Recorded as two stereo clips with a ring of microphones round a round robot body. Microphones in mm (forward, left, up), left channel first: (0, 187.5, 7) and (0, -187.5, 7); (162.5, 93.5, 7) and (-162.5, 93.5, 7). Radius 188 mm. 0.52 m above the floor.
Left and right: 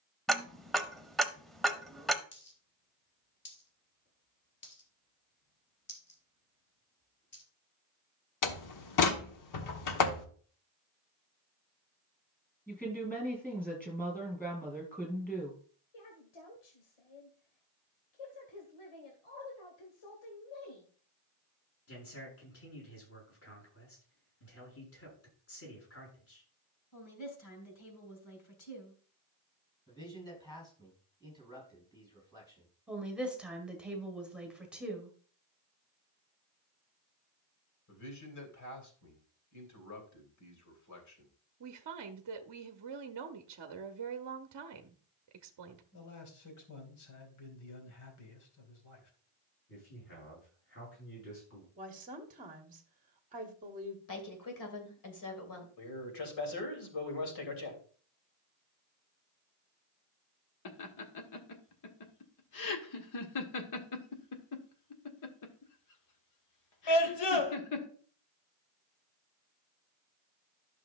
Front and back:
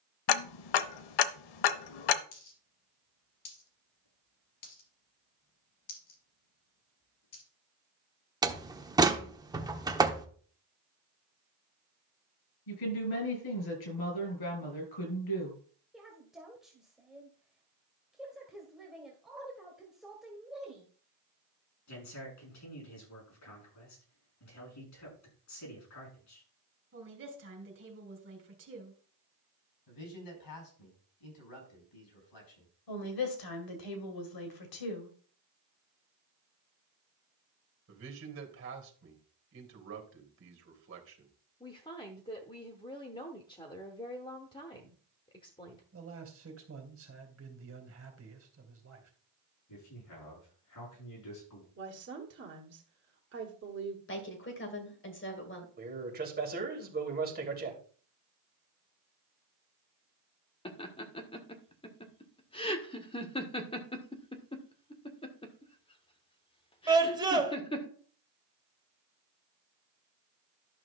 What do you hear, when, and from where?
0.3 s ticking: straight ahead, 0.7 m
2.3 s a dropped coin: 25° left, 3 m
8.4 s a door slam: 105° left, 1.1 m
12.7 s a woman speaking: 5° left, 4.5 m
15.9 s a woman speaking: 90° left, 2 m
21.9 s a man speaking: 35° left, 6.5 m
26.9 s a woman speaking: 130° left, 4 m
29.9 s a man speaking: 10° left, 5 m
32.9 s a woman speaking: 5° right, 2 m
37.9 s a man speaking: 135° left, 3 m
41.6 s a woman speaking: 75° right, 0.8 m
45.9 s a man speaking: 135° left, 3 m
49.7 s a man speaking: 30° left, 6.5 m
51.8 s a woman speaking: 150° right, 1.6 m
54.1 s a woman speaking: 50° left, 3 m
55.8 s a man speaking: 120° left, 3 m
60.6 s laughter: 70° left, 1.7 m
66.9 s a scream: 105° left, 2 m